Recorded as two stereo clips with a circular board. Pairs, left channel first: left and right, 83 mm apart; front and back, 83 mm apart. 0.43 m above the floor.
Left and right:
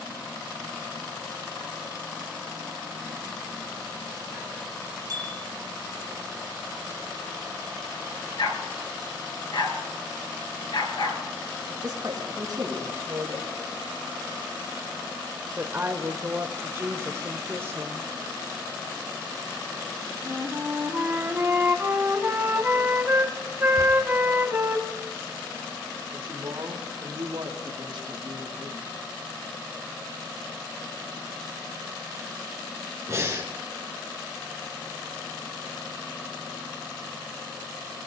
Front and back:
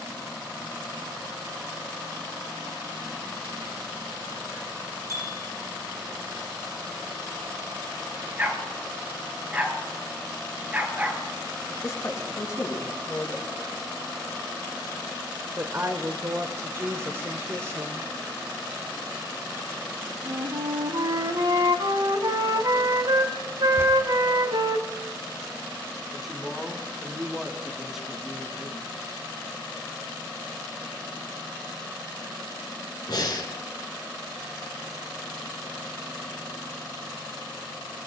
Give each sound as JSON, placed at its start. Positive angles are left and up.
{"t": 5.1, "sound": "a bicycle bell", "azimuth_deg": -50, "distance_m": 4.5}
{"t": 8.4, "sound": "a dog barking", "azimuth_deg": 110, "distance_m": 2.5}
{"t": 11.7, "sound": "a man speaking", "azimuth_deg": -50, "distance_m": 4.0}
{"t": 15.6, "sound": "a woman speaking", "azimuth_deg": -135, "distance_m": 1.1}
{"t": 20.2, "sound": "a flute", "azimuth_deg": -150, "distance_m": 0.9}
{"t": 23.8, "sound": "tearing paper", "azimuth_deg": -125, "distance_m": 1.9}
{"t": 26.1, "sound": "a woman speaking", "azimuth_deg": -95, "distance_m": 3.5}
{"t": 33.1, "sound": "breathing", "azimuth_deg": -35, "distance_m": 3.0}